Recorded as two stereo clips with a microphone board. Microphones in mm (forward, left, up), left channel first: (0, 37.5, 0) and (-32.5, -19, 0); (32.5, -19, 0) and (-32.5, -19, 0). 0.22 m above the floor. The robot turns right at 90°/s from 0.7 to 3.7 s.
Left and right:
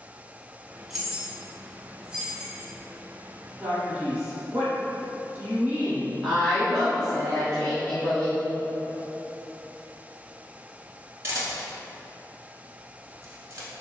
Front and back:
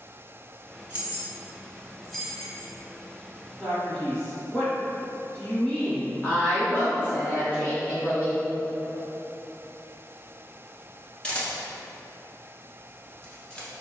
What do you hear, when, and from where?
0.9 s keys jangling: 160° left, 0.8 m; by 2.7 s 35° right, 0.8 m
3.6 s a man speaking: 80° right, 1.3 m; by 6.1 s 70° right, 1.3 m
6.2 s a woman speaking: 15° right, 1.8 m
11.2 s a camera shutter: 75° right, 1.0 m